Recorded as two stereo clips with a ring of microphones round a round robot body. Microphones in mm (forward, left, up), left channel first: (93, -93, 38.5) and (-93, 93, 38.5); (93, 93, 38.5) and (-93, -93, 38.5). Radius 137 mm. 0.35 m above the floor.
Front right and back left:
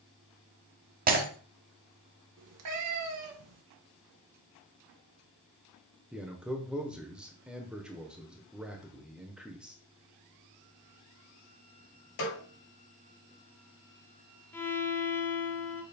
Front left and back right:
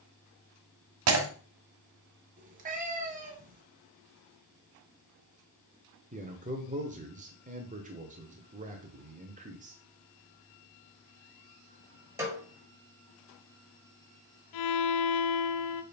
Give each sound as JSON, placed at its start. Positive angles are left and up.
{"t": 1.1, "sound": "breaking glass", "azimuth_deg": -170, "distance_m": 1.6}
{"t": 2.4, "sound": "a cat meowing", "azimuth_deg": 165, "distance_m": 1.6}
{"t": 6.1, "sound": "a man speaking", "azimuth_deg": -145, "distance_m": 1.2}
{"t": 12.2, "sound": "a snare drum", "azimuth_deg": -55, "distance_m": 4.5}
{"t": 14.5, "sound": "a violin", "azimuth_deg": 35, "distance_m": 0.7}